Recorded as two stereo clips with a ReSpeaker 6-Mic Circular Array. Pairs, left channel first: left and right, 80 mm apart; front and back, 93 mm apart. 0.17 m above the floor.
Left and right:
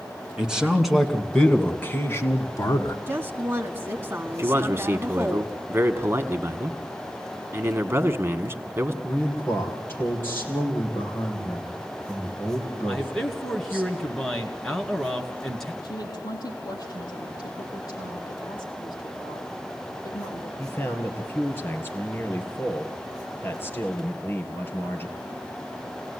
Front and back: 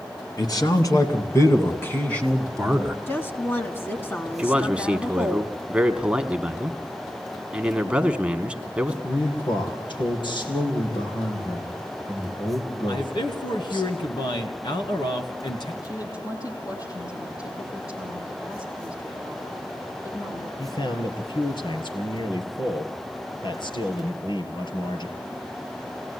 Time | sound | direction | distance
0.4 | a man speaking | 15° right | 2.5 m
3.1 | a woman speaking | 50° right | 1.4 m
4.4 | a man speaking | 115° right | 1.1 m
9.0 | a man speaking | 25° left | 6.5 m
12.9 | a man speaking | 5° left | 2.5 m
15.8 | a woman speaking | 50° left | 5 m
20.6 | a man speaking | 30° left | 3 m